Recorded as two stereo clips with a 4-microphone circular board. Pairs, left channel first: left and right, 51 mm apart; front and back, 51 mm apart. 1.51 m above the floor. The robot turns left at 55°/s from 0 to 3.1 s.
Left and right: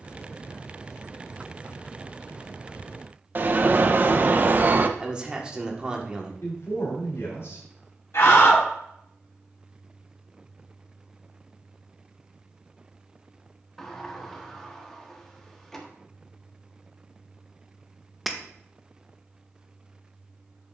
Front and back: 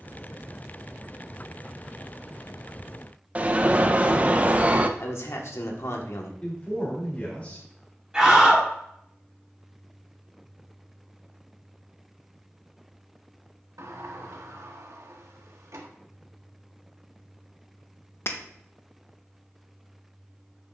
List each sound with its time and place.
3.4 s an alarm: 130° right, 0.7 m
5.0 s a man speaking: 20° right, 1.7 m
6.4 s a man speaking: 65° left, 3.5 m
8.1 s a scream: 105° left, 1.5 m
13.8 s a sliding door: 175° left, 1.5 m
18.3 s breaking glass: straight ahead, 1.0 m